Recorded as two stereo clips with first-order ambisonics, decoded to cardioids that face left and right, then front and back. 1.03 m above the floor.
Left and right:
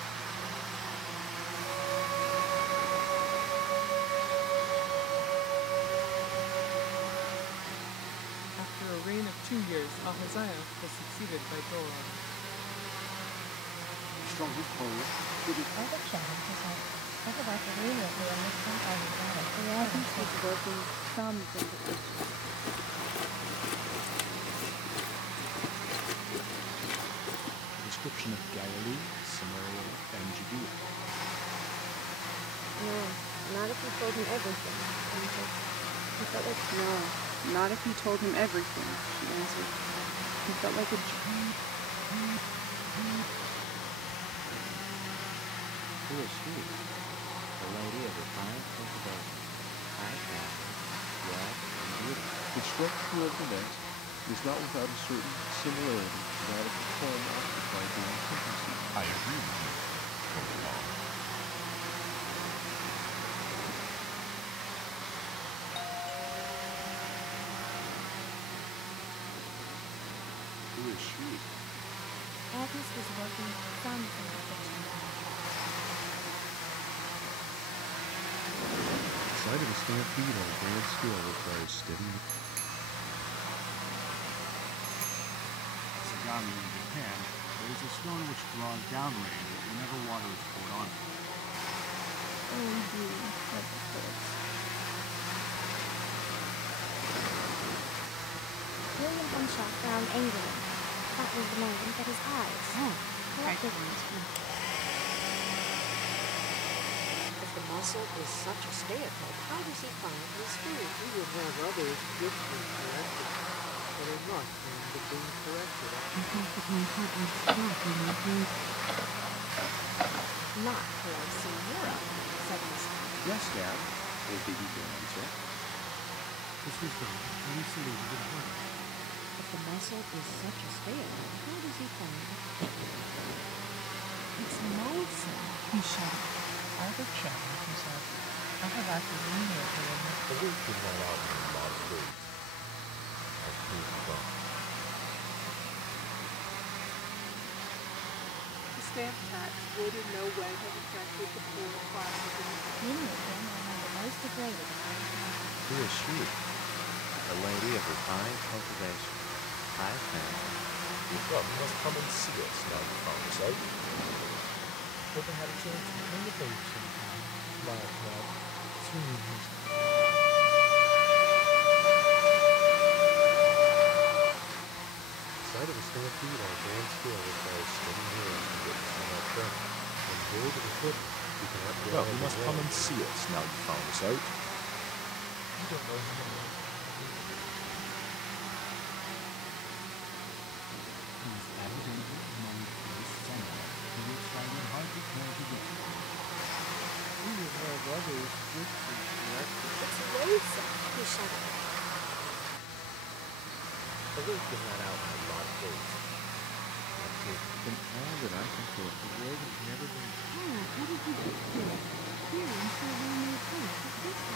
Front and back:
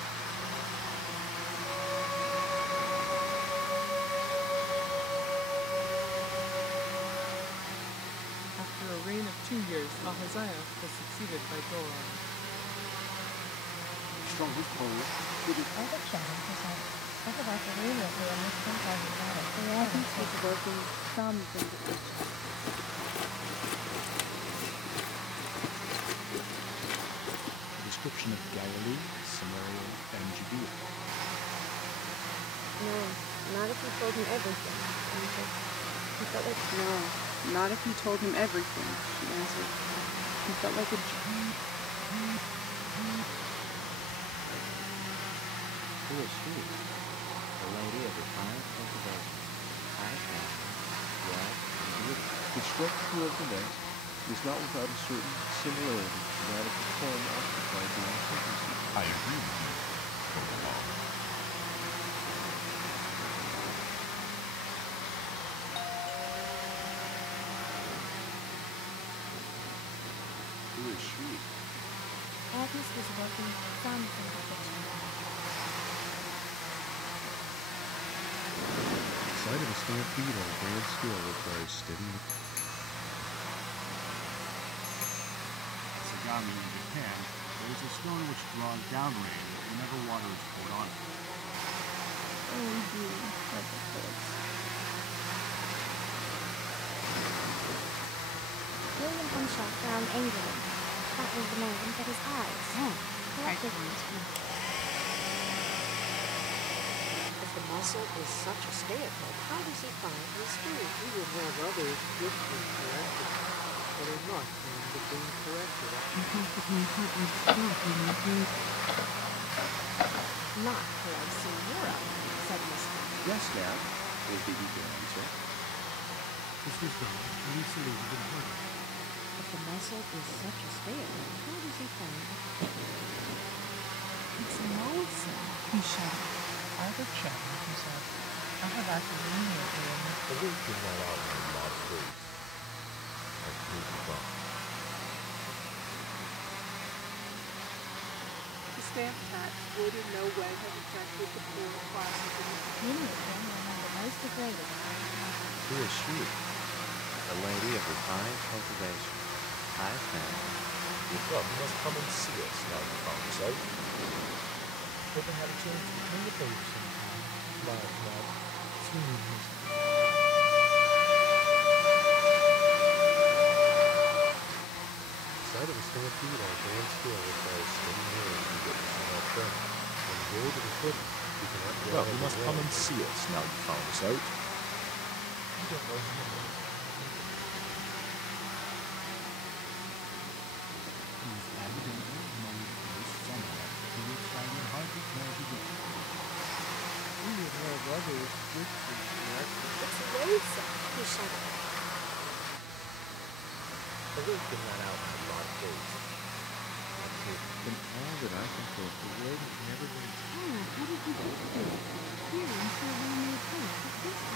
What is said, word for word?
After a reign of two years, Ahaziah was succeeded by Joram. Description of Galilee, Samaria, and Judea. No, not if you told him everything. He felt like no, not if you told him everything. She answered. He felt like a. Who is she? The lady of refined cultivation, high fashion, wealth, and beauty. The structure of the nest is not without a certain similarity to that of the home occupied during infancy. I agree with you, Protocol. Who is she? Agnes was working some from the kitchen. The sight of a stampede on a grand scale requires steady. Sagami in Japan, there is a stone which draws down rain whenever water is poured on it. Oh, indeed, like the poets. William Henshaw frowned angrily. That was the moment that his eyes oh, collectively spoke. If the muscle is such a stay-at-home, how does he find his food? He would have others give him corrected, but are not going to be corrected. Not till I see Europe, said Mister Yes, Dad, was the eager answer. This was done, and he saluted in heart. If the muscle is such a stay-at-home, how does he find it? It's loathsome, he shouted. Arthur challenged himself. I have actually been here for a minute. The week is not out in a lot of ways. I think from. The stamp tax would in no way have affected the poor classes in the Many of them are among the most degraded of our country. Who is she? A lady of refined cultivation, high family. Well, you must come and see us now you found us out. Hope I had a chance to become the baby sometime. Love, love. Soon, mister. The sight of a stampede on a grand scale requires steady hands and witnessing our trend. When you go to the foot, you cannot go. Well, you must come and see us now you found us out. You don't know who I am. He's evidently made this somewhere, to which I would hardly care to go. We would have others with the director. It's loathsome, he shouted. The week is not out in a lot of days. That's it. From all that I can tell, the world has never been. Oh, how did you get here? Here until we made peace.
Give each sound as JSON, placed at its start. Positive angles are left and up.
{"t": 1.6, "sound": "a violin", "azimuth_deg": -90}
{"t": 8.6, "sound": "a woman speaking", "azimuth_deg": 75}
{"t": 14.2, "sound": "a man speaking", "azimuth_deg": 10}
{"t": 15.8, "sound": "a woman speaking", "azimuth_deg": -40}
{"t": 19.7, "sound": "a woman speaking", "azimuth_deg": -20}
{"t": 21.6, "sound": "a rattle", "azimuth_deg": 45}
{"t": 27.8, "sound": "a man speaking", "azimuth_deg": -15}
{"t": 32.8, "sound": "a woman speaking", "azimuth_deg": -145}
{"t": 36.7, "sound": "a woman speaking", "azimuth_deg": -60}
{"t": 41.2, "sound": "a phone buzzing", "azimuth_deg": -125}
{"t": 46.1, "sound": "a man speaking", "azimuth_deg": -145}
{"t": 52.5, "sound": "a man speaking", "azimuth_deg": 75}
{"t": 59.0, "sound": "a man speaking", "azimuth_deg": -15}
{"t": 65.8, "sound": "a doorbell", "azimuth_deg": 35}
{"t": 70.8, "sound": "a man speaking", "azimuth_deg": -105}
{"t": 72.5, "sound": "a woman speaking", "azimuth_deg": 0}
{"t": 79.3, "sound": "a man speaking", "azimuth_deg": -70}
{"t": 82.3, "sound": "a bicycle bell", "azimuth_deg": -45}
{"t": 85.9, "sound": "a man speaking", "azimuth_deg": -165}
{"t": 92.3, "sound": "a woman speaking", "azimuth_deg": 115}
{"t": 99.0, "sound": "a woman speaking", "azimuth_deg": 95}
{"t": 102.7, "sound": "a woman speaking", "azimuth_deg": -55}
{"t": 104.3, "sound": "a hair dryer", "azimuth_deg": 60}
{"t": 107.4, "sound": "a woman speaking", "azimuth_deg": -140}
{"t": 111.0, "sound": "a man speaking", "azimuth_deg": 65}
{"t": 116.1, "sound": "a woman speaking", "azimuth_deg": -40}
{"t": 117.5, "sound": "a door slam", "azimuth_deg": -10}
{"t": 120.5, "sound": "a woman speaking", "azimuth_deg": 45}
{"t": 123.2, "sound": "a man speaking", "azimuth_deg": 155}
{"t": 126.7, "sound": "a man speaking", "azimuth_deg": -20}
{"t": 129.4, "sound": "a woman speaking", "azimuth_deg": -90}
{"t": 132.5, "sound": "a thud", "azimuth_deg": -150}
{"t": 134.4, "sound": "a woman speaking", "azimuth_deg": -145}
{"t": 136.8, "sound": "a woman speaking", "azimuth_deg": -150}
{"t": 140.3, "sound": "a man speaking", "azimuth_deg": -60}
{"t": 148.8, "sound": "a woman speaking", "azimuth_deg": 170}
{"t": 152.8, "sound": "a woman speaking", "azimuth_deg": -35}
{"t": 155.7, "sound": "a man speaking", "azimuth_deg": 95}
{"t": 161.3, "sound": "a man speaking", "azimuth_deg": 105}
{"t": 165.1, "sound": "a man speaking", "azimuth_deg": 160}
{"t": 169.7, "sound": "a violin", "azimuth_deg": 60}
{"t": 175.4, "sound": "a man speaking", "azimuth_deg": -130}
{"t": 181.9, "sound": "a man speaking", "azimuth_deg": -140}
{"t": 185.6, "sound": "a man speaking", "azimuth_deg": 115}
{"t": 191.2, "sound": "a man speaking", "azimuth_deg": 85}
{"t": 197.2, "sound": "a man speaking", "azimuth_deg": -15}
{"t": 199.8, "sound": "a woman speaking", "azimuth_deg": -125}
{"t": 204.2, "sound": "a man speaking", "azimuth_deg": -170}
{"t": 207.7, "sound": "a man speaking", "azimuth_deg": -45}
{"t": 209.0, "sound": "a man speaking", "azimuth_deg": 0}
{"t": 210.3, "sound": "a woman speaking", "azimuth_deg": -45}